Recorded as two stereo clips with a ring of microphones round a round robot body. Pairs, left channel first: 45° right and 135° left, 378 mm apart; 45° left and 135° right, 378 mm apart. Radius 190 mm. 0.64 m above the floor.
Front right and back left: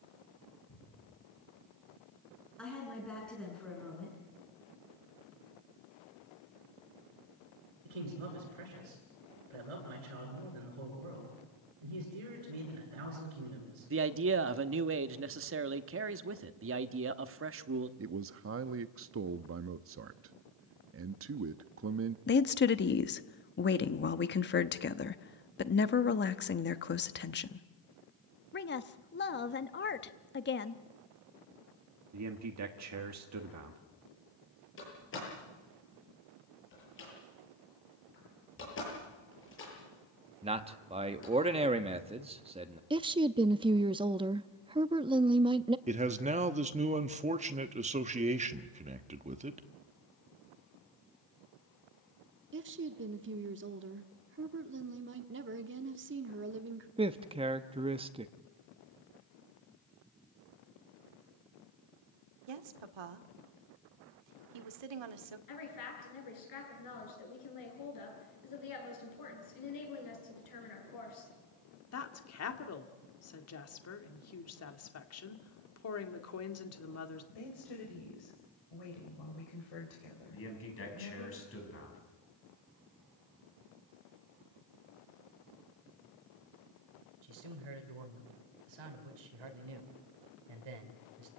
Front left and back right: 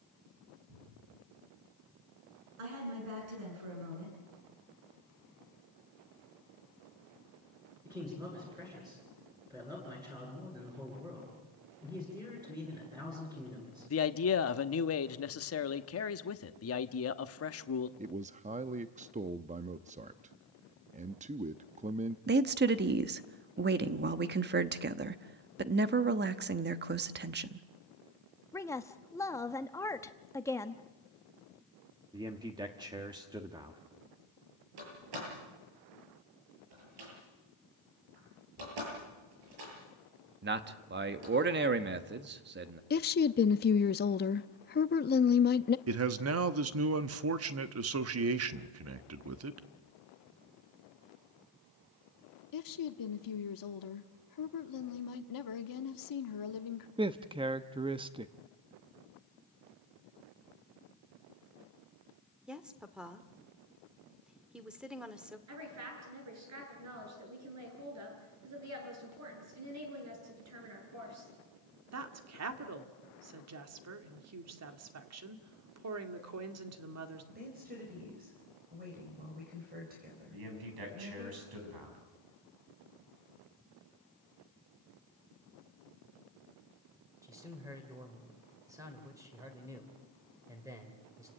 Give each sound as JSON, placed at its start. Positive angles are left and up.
{"t": 0.7, "sound": "a cupboard door", "azimuth_deg": -95, "distance_m": 9.0}
{"t": 2.6, "sound": "a woman speaking", "azimuth_deg": -135, "distance_m": 6.5}
{"t": 7.8, "sound": "a man speaking", "azimuth_deg": 145, "distance_m": 9.0}
{"t": 13.9, "sound": "a man speaking", "azimuth_deg": 90, "distance_m": 1.0}
{"t": 18.0, "sound": "a man speaking", "azimuth_deg": 165, "distance_m": 0.6}
{"t": 22.3, "sound": "a woman speaking", "azimuth_deg": -90, "distance_m": 0.9}
{"t": 28.5, "sound": "a woman speaking", "azimuth_deg": -30, "distance_m": 1.0}
{"t": 32.1, "sound": "a man speaking", "azimuth_deg": 150, "distance_m": 1.4}
{"t": 34.8, "sound": "a door slam", "azimuth_deg": -105, "distance_m": 10.0}
{"t": 40.4, "sound": "a man speaking", "azimuth_deg": -165, "distance_m": 1.2}
{"t": 42.9, "sound": "a woman speaking", "azimuth_deg": 75, "distance_m": 0.5}
{"t": 45.9, "sound": "a man speaking", "azimuth_deg": -160, "distance_m": 1.1}
{"t": 52.5, "sound": "a woman speaking", "azimuth_deg": 75, "distance_m": 1.2}
{"t": 57.0, "sound": "a man speaking", "azimuth_deg": 180, "distance_m": 0.7}
{"t": 62.5, "sound": "a woman speaking", "azimuth_deg": 140, "distance_m": 1.6}
{"t": 65.5, "sound": "a woman speaking", "azimuth_deg": -85, "distance_m": 9.0}
{"t": 71.9, "sound": "a woman speaking", "azimuth_deg": -90, "distance_m": 2.0}
{"t": 77.3, "sound": "a woman speaking", "azimuth_deg": -70, "distance_m": 4.0}
{"t": 80.3, "sound": "a man speaking", "azimuth_deg": -100, "distance_m": 6.5}
{"t": 87.2, "sound": "a man speaking", "azimuth_deg": 145, "distance_m": 3.5}